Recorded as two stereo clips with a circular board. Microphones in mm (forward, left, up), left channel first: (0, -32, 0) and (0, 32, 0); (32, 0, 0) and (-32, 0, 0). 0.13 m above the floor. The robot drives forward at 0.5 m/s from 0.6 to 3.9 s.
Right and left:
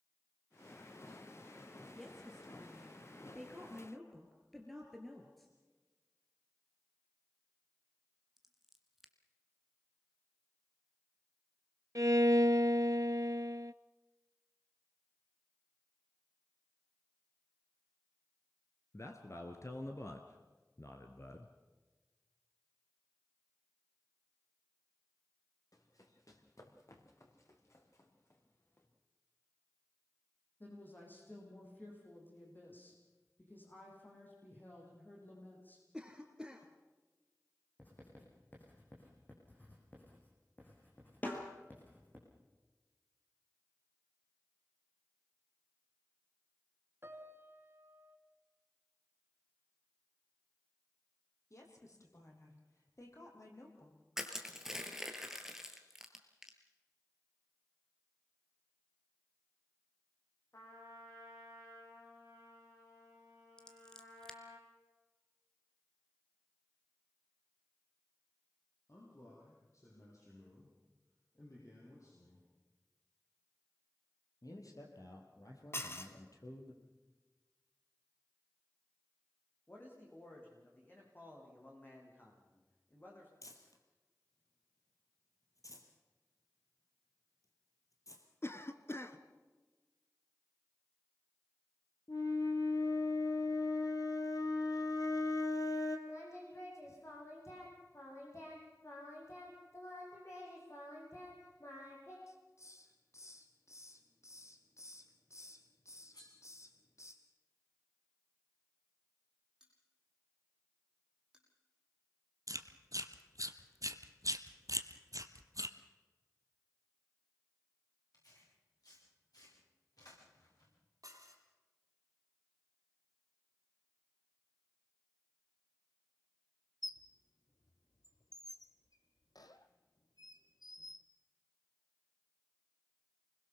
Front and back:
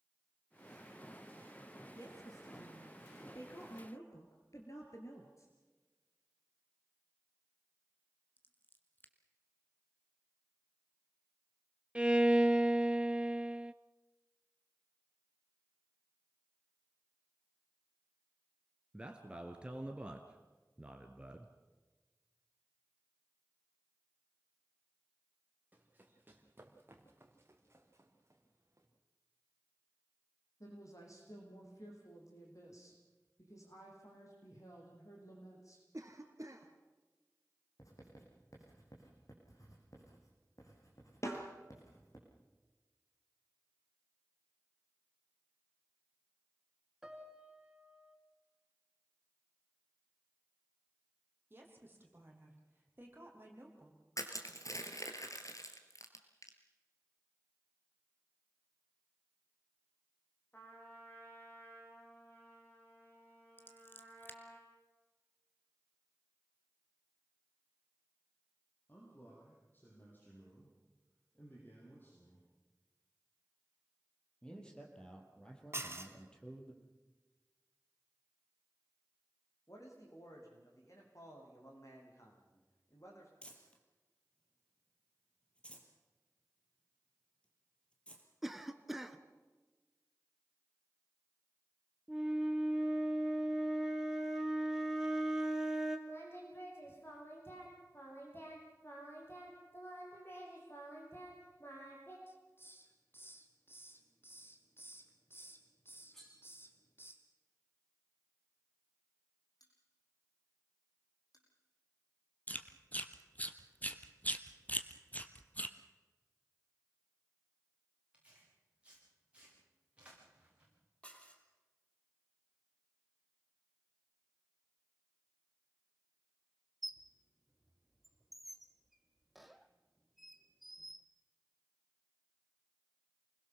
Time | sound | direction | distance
1.9 | a woman speaking | straight ahead | 3.5 m
8.4 | scissors | 5° left | 1.6 m
11.9 | a violin | 110° left | 0.5 m
18.9 | a man speaking | 110° right | 1.7 m
25.7 | running footsteps | 115° right | 4 m
30.6 | a woman speaking | 30° right | 7 m
35.9 | a cough | 165° left | 1.9 m
37.8 | writing | 30° right | 6 m
41.2 | a snare drum | 35° right | 3.5 m
47.0 | a piano | 100° left | 1.9 m
51.5 | a woman speaking | 125° right | 5 m
54.2 | crushing | 5° left | 2.5 m
60.5 | a trumpet | 60° right | 5.5 m
63.6 | scissors | 20° right | 1.7 m
68.9 | a man speaking | 55° right | 6 m
74.4 | a man speaking | 75° right | 4.5 m
75.7 | dishes clattering | 135° right | 1.8 m
79.7 | a man speaking | 35° right | 7 m
83.4 | crumpling | 70° right | 3.5 m
88.4 | a cough | 95° right | 1.5 m
92.1 | a flute | 100° right | 2 m
96.1 | singing | 50° right | 6.5 m
102.3 | a hiss | 50° right | 2 m
106.1 | cutlery clinking | 85° right | 6.5 m
109.6 | a bell | 10° left | 6.5 m
112.5 | chewing | 65° left | 1.1 m
118.1 | tearing paper | 110° right | 9.5 m
121.0 | dishes clattering | 70° left | 2.5 m
126.8 | a squeak | 90° right | 1.2 m